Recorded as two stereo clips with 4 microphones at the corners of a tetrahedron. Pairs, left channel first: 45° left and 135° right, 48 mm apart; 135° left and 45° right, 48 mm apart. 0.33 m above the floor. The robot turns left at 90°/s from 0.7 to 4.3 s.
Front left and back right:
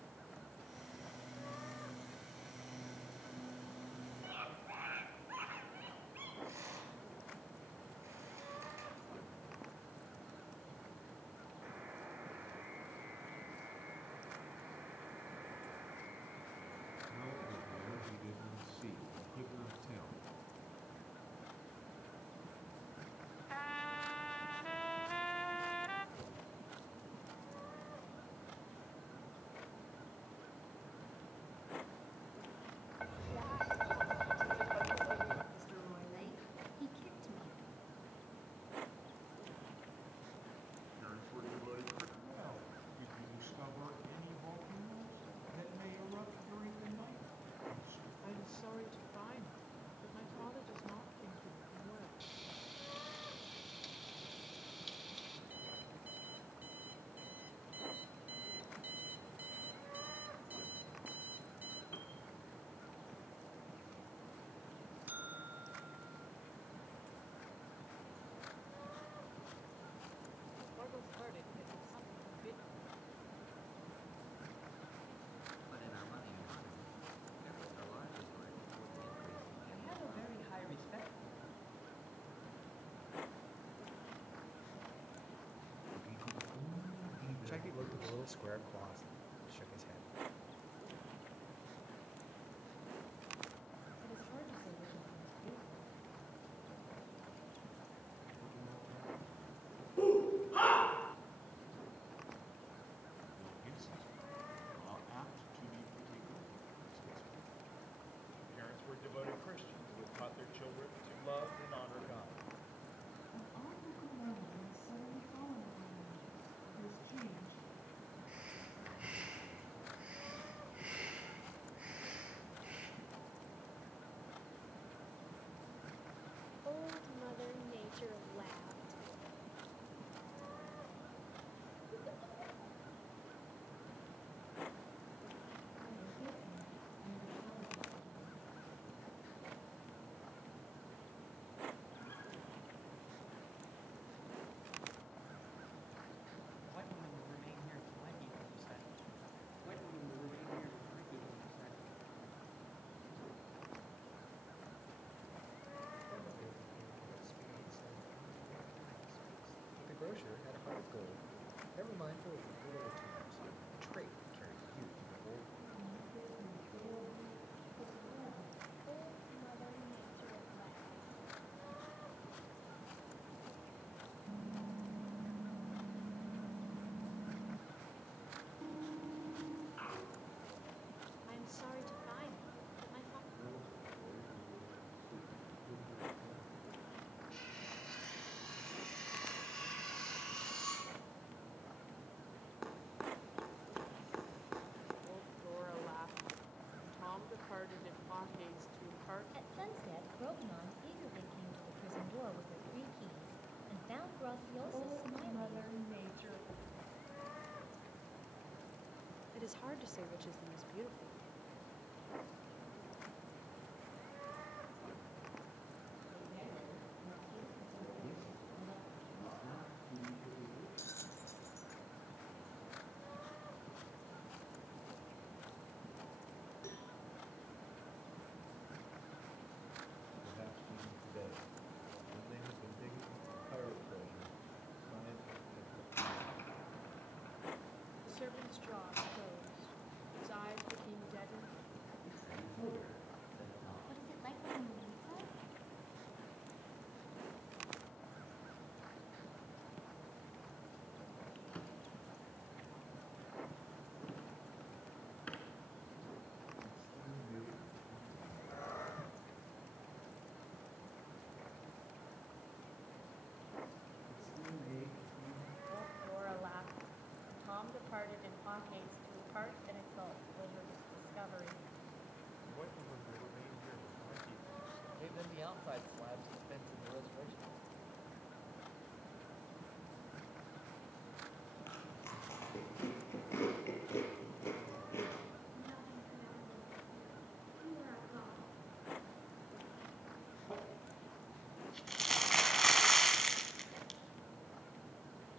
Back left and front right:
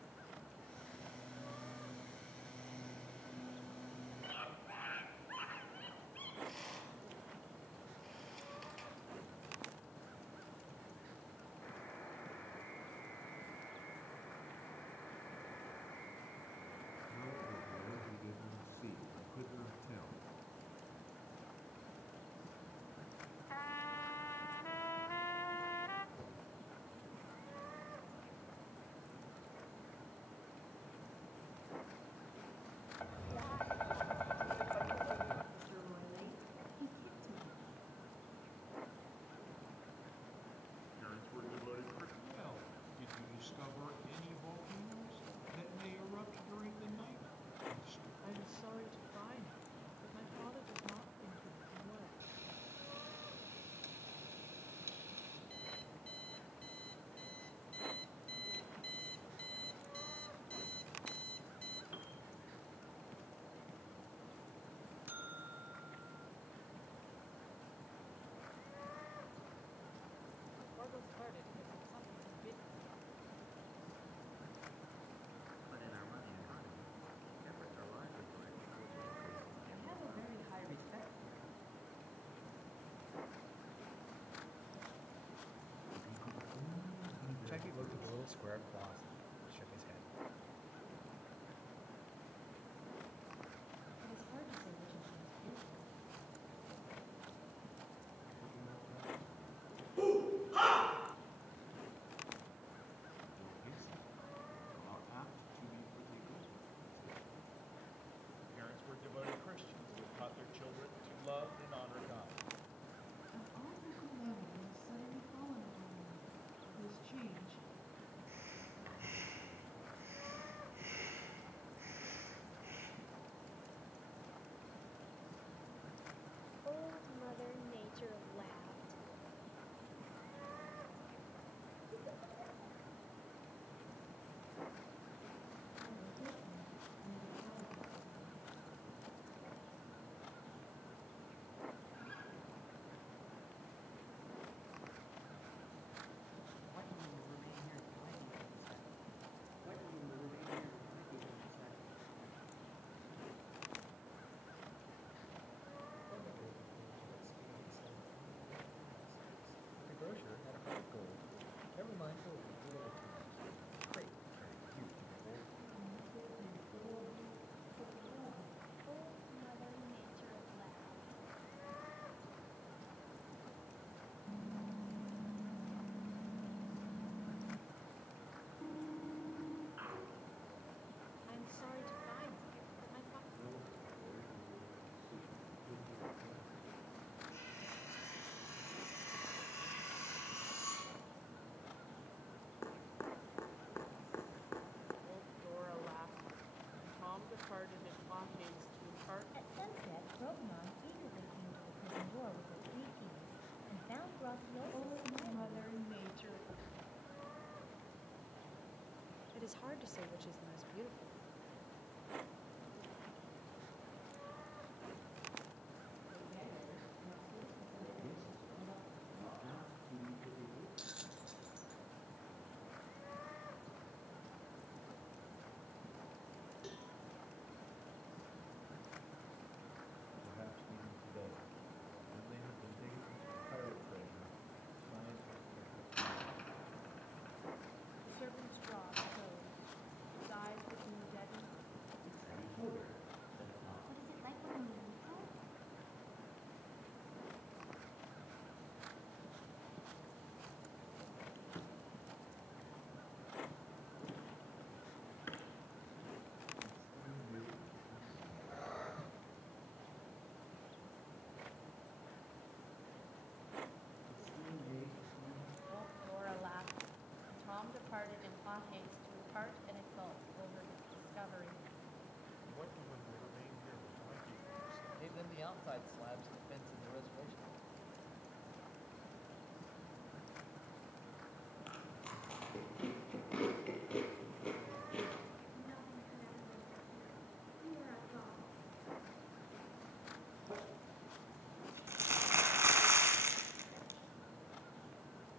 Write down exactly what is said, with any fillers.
Chucky looked at the little square of cloth and shook his head. It is hard to say which is the most beautiful. What do you want to try? Bill Casey's are apt to be pretty good, Mister Chicken. Parents were devoted Christians who had taught their children to love and honor God. An awful calamity has suddenly fallen upon them. This change. Old Mother Nature laughed. I will take him. I never shall reject him again. The white woman will remain here with my people, you said. The white woman will remain here with my people, you said. Presently there came to Westgate a set of tall men in tight space. But the grocer had a heart of gold, ever mindful of the good old times, a trait that carries youth into old. I have nothing to bore you but love. Old Mother Nature laughed. I'm sorry to find, though, that my father... No, my dear, I would not see, could not tell. Old Dora laughed, and Tom departed in hot haste to impart... At sunset, Grognon eagerly came to the prison door with her three keys and found Graciosa Old smiling. Mother Nature. It is hard to say which is the most beautiful. Take care, Dennis. Let's see what's inside the cases are apt to be pretty good. Perhaps even today, when they had been digging up the pirate treasure, scientists had got... The serpent's jaws closed. Its eyes became deadened. It's heavy sugar, said Tom. What is it like when we're weeper? It's still made once again. It's still made on... Old Dora laughed, and Tom departed in hot haste to impart and exult over his discovery. The white woman will remain here with my people, you said. Gave them the outside slabs to fence in the reservation. Nothing could ever make you feel. You are a god.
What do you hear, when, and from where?
4.2 s a scream: 165° right, 3.5 m; by 6.3 s 175° right, 3.5 m
6.4 s a rattle: 140° right, 4.5 m
11.6 s a buzzer: straight behind, 4 m
17.1 s a man speaking: 150° left, 3.5 m
23.5 s a trumpet: 120° left, 0.5 m
26.1 s a whoosh: 50° left, 6.5 m
33.0 s tapping: 140° left, 1.1 m
35.5 s a woman speaking: 45° right, 4 m
40.8 s a man speaking: 170° right, 4 m
42.2 s a man speaking: 135° right, 2.5 m
48.2 s a woman speaking: straight ahead, 1.0 m
52.2 s frying: 45° right, 3 m
55.5 s an alarm clock: 170° right, 0.9 m
61.9 s a piano: 5° left, 2 m
65.1 s a buzzer: 85° right, 0.5 m
70.8 s a man speaking: 165° left, 0.9 m
75.7 s a man speaking: 5° right, 3.5 m
79.7 s a man speaking: 15° right, 3 m
86.0 s a man speaking: 160° left, 4 m
87.5 s a man speaking: 25° right, 1.2 m
94.0 s a woman speaking: 5° left, 2 m
98.4 s a man speaking: 155° right, 3.5 m
100.0 s a shout: 30° left, 0.9 m
103.4 s a man speaking: 130° left, 2.5 m
108.4 s a man speaking: 5° left, 1.4 m
113.3 s a woman speaking: 65° left, 3 m
118.3 s breathing: 75° right, 4 m
126.7 s a woman speaking: 170° left, 0.9 m
131.9 s a giggle: 25° right, 3 m
135.8 s a woman speaking: 115° left, 8.5 m
141.9 s a guitar: 80° left, 2 m
146.7 s a man speaking: 120° left, 1.9 m
149.6 s a man speaking: 10° right, 5 m
156.1 s a man speaking: 30° right, 5 m
159.8 s a man speaking: 145° left, 1.5 m
165.5 s a woman speaking: 110° right, 7.5 m
168.9 s a woman speaking: 15° left, 1.9 m
174.3 s typing on a keyboard: 160° right, 1.1 m
179.8 s a clunk: 10° right, 1.9 m
181.3 s a woman speaking: 120° left, 1.5 m
183.3 s a man speaking: 105° right, 10 m
187.3 s cutlery clinking: 120° left, 9.5 m
192.6 s dripping: 140° left, 1.5 m
195.0 s a woman speaking: 45° right, 0.9 m
199.3 s a woman speaking: 160° left, 1.7 m
204.7 s a woman speaking: 165° right, 2.5 m
206.5 s a thud: 5° left, 4.5 m
209.3 s a woman speaking: 90° right, 0.8 m
216.1 s a woman speaking: 105° right, 6.5 m
217.8 s a man speaking: 45° left, 4.5 m
220.8 s a bell: 25° left, 0.5 m
226.6 s a cowbell: 40° left, 3.5 m
230.2 s a man speaking: 85° right, 1.7 m
235.9 s a door slam: 70° left, 3 m
238.0 s a woman speaking: 160° left, 1.6 m
242.1 s a man speaking: 80° left, 6 m
243.9 s a woman speaking: 20° right, 2.5 m
251.3 s a drawer: 105° left, 2.5 m
256.6 s a man speaking: 70° right, 5 m
258.1 s a cat meowing: 60° left, 1.2 m
264.1 s a man speaking: 135° left, 5 m
265.7 s a woman speaking: 100° right, 1.8 m
272.5 s a man speaking: 70° left, 1.0 m
275.0 s a man speaking: 175° right, 1.4 m
281.7 s chewing: 70° left, 5.5 m
285.5 s a woman speaking: 160° right, 5.5 m
290.5 s crumpling: 35° right, 2.5 m